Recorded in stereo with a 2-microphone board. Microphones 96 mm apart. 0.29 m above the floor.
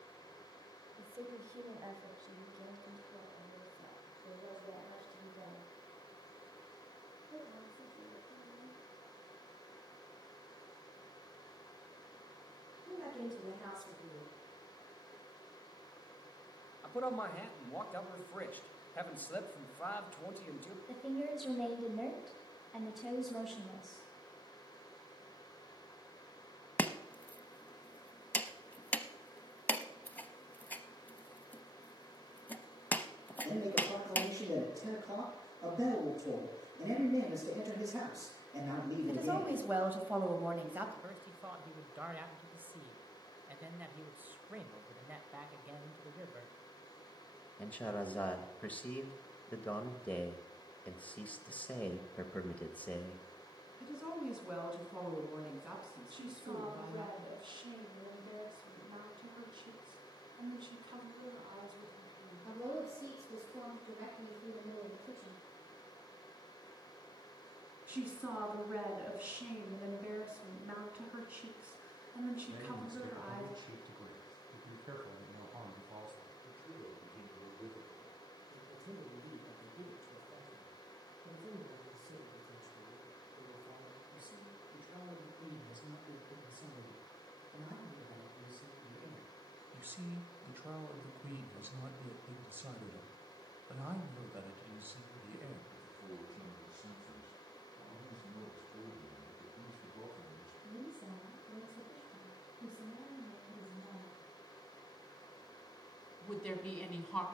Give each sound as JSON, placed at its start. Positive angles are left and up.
{"t": 1.0, "sound": "a woman speaking", "side_deg": -20, "distance_m": 1.4}
{"t": 7.3, "sound": "a woman speaking", "side_deg": -25, "distance_m": 6.5}
{"t": 12.8, "sound": "a woman speaking", "side_deg": -5, "distance_m": 7.0}
{"t": 16.8, "sound": "a man speaking", "side_deg": 20, "distance_m": 1.2}
{"t": 20.9, "sound": "a woman speaking", "side_deg": 0, "distance_m": 1.6}
{"t": 26.8, "sound": "chopping", "side_deg": 20, "distance_m": 0.6}
{"t": 33.4, "sound": "a man speaking", "side_deg": -35, "distance_m": 8.5}
{"t": 39.1, "sound": "a woman speaking", "side_deg": -20, "distance_m": 1.6}
{"t": 41.0, "sound": "a man speaking", "side_deg": -20, "distance_m": 1.0}
{"t": 47.6, "sound": "a man speaking", "side_deg": 20, "distance_m": 0.9}
{"t": 53.8, "sound": "a woman speaking", "side_deg": -10, "distance_m": 3.0}
{"t": 56.1, "sound": "a woman speaking", "side_deg": -55, "distance_m": 3.0}
{"t": 62.4, "sound": "a woman speaking", "side_deg": -30, "distance_m": 5.0}
{"t": 67.9, "sound": "a woman speaking", "side_deg": -15, "distance_m": 3.5}
{"t": 72.5, "sound": "a man speaking", "side_deg": -55, "distance_m": 1.7}
{"t": 76.4, "sound": "a man speaking", "side_deg": -20, "distance_m": 7.0}
{"t": 78.5, "sound": "a man speaking", "side_deg": -45, "distance_m": 4.5}
{"t": 84.1, "sound": "a woman speaking", "side_deg": -15, "distance_m": 4.5}
{"t": 89.7, "sound": "a woman speaking", "side_deg": -20, "distance_m": 1.5}
{"t": 95.7, "sound": "a man speaking", "side_deg": -50, "distance_m": 7.0}
{"t": 100.6, "sound": "a woman speaking", "side_deg": -10, "distance_m": 7.5}
{"t": 106.2, "sound": "a woman speaking", "side_deg": 10, "distance_m": 2.0}